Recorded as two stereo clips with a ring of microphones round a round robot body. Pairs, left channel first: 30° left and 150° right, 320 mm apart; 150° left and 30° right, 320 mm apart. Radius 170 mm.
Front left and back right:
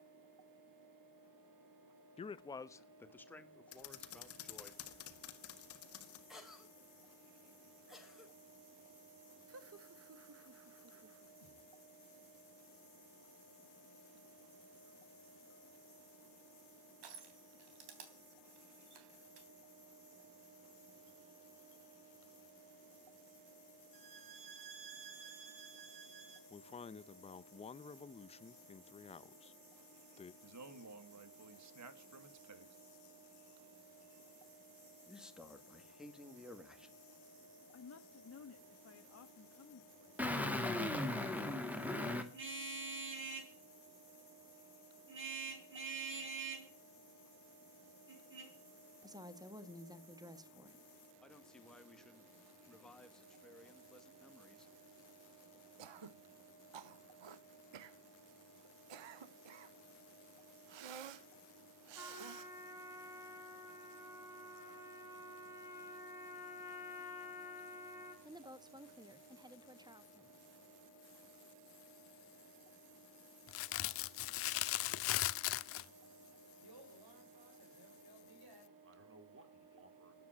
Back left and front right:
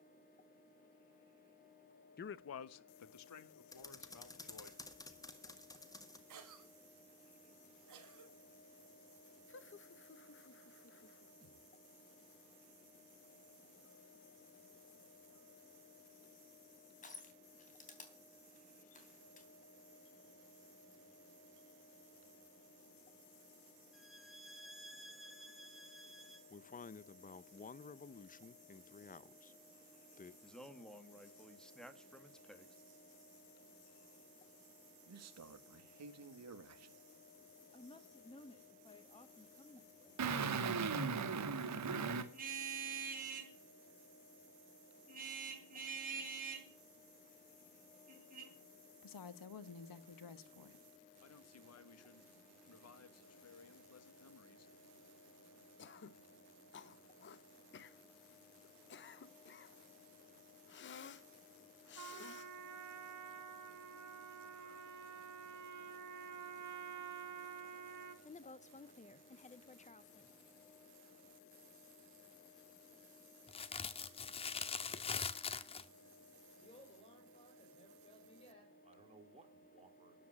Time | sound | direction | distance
2.2 | a man speaking | 95° left | 0.5 m
3.7 | typing on a keyboard | 70° left | 1.7 m
6.3 | a cough | 60° right | 5.5 m
9.5 | laughter | 175° right | 1.4 m
11.4 | a thud | 120° right | 7.5 m
17.0 | crushing | 140° right | 3 m
23.9 | a violin | 120° right | 1.8 m
26.5 | a man speaking | 95° left | 0.6 m
30.4 | a man speaking | 120° right | 1.8 m
35.1 | a man speaking | 60° right | 1.6 m
37.7 | a woman speaking | 75° left | 1.3 m
40.2 | a drill | 65° right | 2 m
42.3 | a car horn | 95° right | 5 m
49.0 | a woman speaking | 130° left | 1.1 m
51.2 | a man speaking | 120° left | 1.4 m
55.8 | throat clearing | 155° right | 0.7 m
62.0 | a trumpet | 70° right | 3 m
68.2 | a woman speaking | 155° left | 0.7 m
73.5 | a crack | 80° left | 0.6 m
76.6 | a woman speaking | 135° right | 3.5 m
78.8 | a man speaking | 100° right | 3 m